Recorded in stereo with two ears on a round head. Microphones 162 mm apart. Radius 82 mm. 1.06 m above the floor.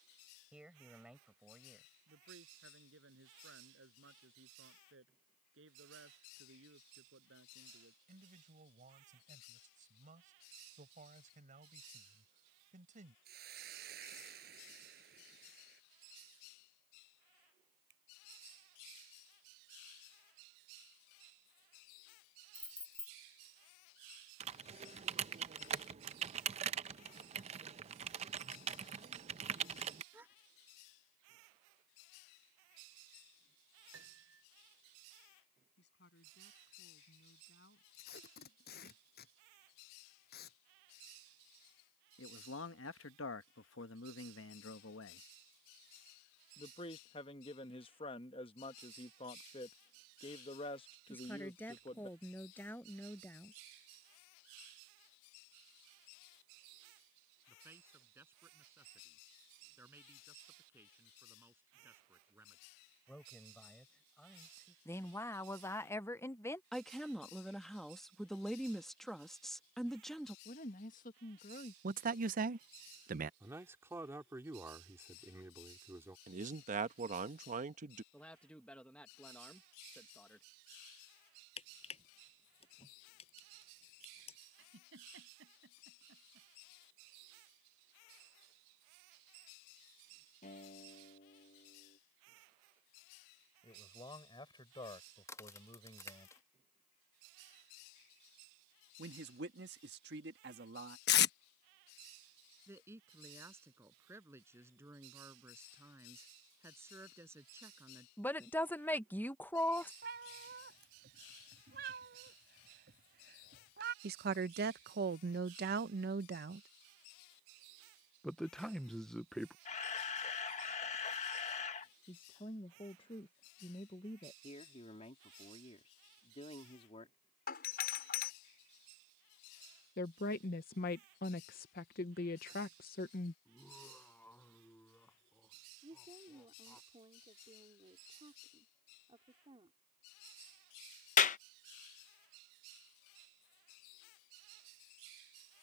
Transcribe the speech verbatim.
Here he remained for four years. The priest, having given his friend as much as he thought fit, gave the rest to the youth to put back into it. Individual wants and interests must, so far as can now be seen, continue. Death cold, no doubt. It was long after dark before the moving van drove away. The priest, having given his friend as much as he thought fit, gave the rest to the youth to put cold, no doubt, no doubt. The face of desperate necessity, there may be justification for the most desperate remedy. Broken by it, I am too... Then why was I ever invented? I cannot live in a house where the lady mistrusts and the gentle... What a nice-looking girl. What's that you say? The man... A nice clodhopper you are, he said amiably to his own... And isn't that what I'm trying to do? We'll have to do better than that, Glenarm, said Stoddard. It was long after dark before the moving van. When his witness is treated as a lie. The ecclesiastical privileges during barbarous times had served as a check on the... But it doesn't make you cross. He's caught her death cold, no doubt, no doubt. But the Times is a paper... He's telling the whole truth. You may believe it. Here he remained for four years, doing his work. Their brightness might unexpectedly attract certain... You say you are on the point of being the captain of the firm.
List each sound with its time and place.
0.5 s a man speaking: 5° right (ahead or behind)
2.1 s a man speaking: 85° right
8.1 s a man speaking: 45° right (ahead or behind)
13.2 s a hiss: 55° right (ahead or behind)
17.9 s a finger snap: 80° right
22.5 s keys jangling: 5° left (ahead or behind)
24.4 s typing on a keyboard: 35° right (ahead or behind)
30.1 s a gasp: 10° right (ahead or behind)
33.9 s a piano: 85° right
35.8 s a woman speaking: 70° left (ahead or behind)
37.9 s tape being pulled: 60° left (ahead or behind)
42.2 s a man speaking: 85° left
46.6 s a man speaking: 30° left (ahead or behind)
51.1 s a woman speaking: 10° left (ahead or behind)
57.5 s a man speaking: 10° right (ahead or behind)
63.1 s a man speaking: 5° left (ahead or behind)
64.8 s a woman speaking: 15° left (ahead or behind)
66.7 s a woman speaking: 5° left (ahead or behind)
70.5 s a woman speaking: 45° left (ahead or behind)
71.8 s a man speaking: 50° right (ahead or behind)
73.4 s a man speaking: 15° right (ahead or behind)
76.3 s a man speaking: 45° right (ahead or behind)
78.1 s a man speaking: 5° left (ahead or behind)
81.6 s crushing: 30° left (ahead or behind)
84.6 s a giggle: 75° right (ahead or behind)
90.4 s a guitar: 45° left (ahead or behind)
93.6 s a man speaking: 25° left (ahead or behind)
95.3 s a crack: 20° left (ahead or behind)
99.0 s a man speaking: 60° right (ahead or behind)
101.1 s tape being pulled: 65° left (ahead or behind)
102.7 s a woman speaking: 15° right (ahead or behind)
108.2 s a woman speaking: 10° left (ahead or behind)
110.0 s a cat meowing: 55° right (ahead or behind)
114.0 s a woman speaking: 60° right (ahead or behind)
118.2 s a man speaking: 5° left (ahead or behind)
119.7 s a camera shutter: 35° left (ahead or behind)
122.1 s a woman speaking: 30° left (ahead or behind)
124.4 s a man speaking: 35° left (ahead or behind)
127.5 s a doorbell: 60° left (ahead or behind)
130.0 s a woman speaking: 55° left (ahead or behind)
133.4 s laughter: 10° left (ahead or behind)
135.8 s a woman speaking: 30° right (ahead or behind)
141.2 s a clap: 45° left (ahead or behind)